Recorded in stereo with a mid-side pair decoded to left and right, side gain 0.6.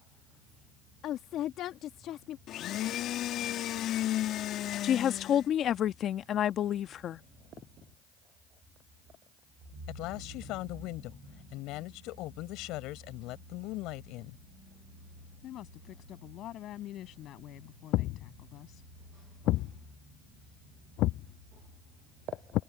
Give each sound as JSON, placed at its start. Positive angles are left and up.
{"t": 1.0, "sound": "a woman speaking", "azimuth_deg": 60}
{"t": 2.5, "sound": "a blender", "azimuth_deg": 60}
{"t": 4.8, "sound": "a woman speaking", "azimuth_deg": 50}
{"t": 9.9, "sound": "a woman speaking", "azimuth_deg": 70}
{"t": 15.4, "sound": "a woman speaking", "azimuth_deg": 55}
{"t": 17.9, "sound": "a thud", "azimuth_deg": 65}